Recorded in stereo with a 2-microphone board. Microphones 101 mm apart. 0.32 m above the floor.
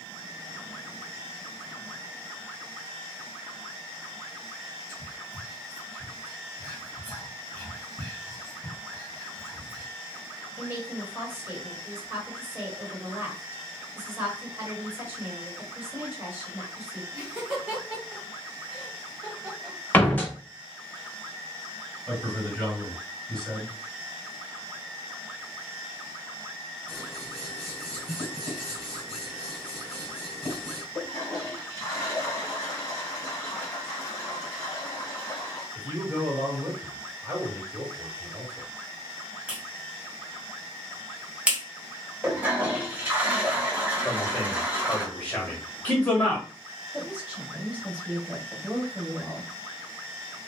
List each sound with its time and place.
4.9 s whispering: 20° left (ahead or behind), 1.3 m
10.6 s a woman speaking: 20° right (ahead or behind), 1.6 m
17.1 s laughter: 10° right (ahead or behind), 1.8 m
19.9 s a door slam: 20° left (ahead or behind), 0.7 m
22.1 s a man speaking: 15° left (ahead or behind), 1.8 m
26.9 s scissors: 20° left (ahead or behind), 1.9 m
30.9 s a toilet flushing: 35° left (ahead or behind), 1.5 m
35.8 s a man speaking: 15° right (ahead or behind), 1.5 m
39.5 s a clap: 10° right (ahead or behind), 1.3 m
42.2 s a toilet flushing: 15° right (ahead or behind), 1.0 m
44.0 s a man speaking: 15° left (ahead or behind), 1.3 m
46.9 s a woman speaking: 15° right (ahead or behind), 0.9 m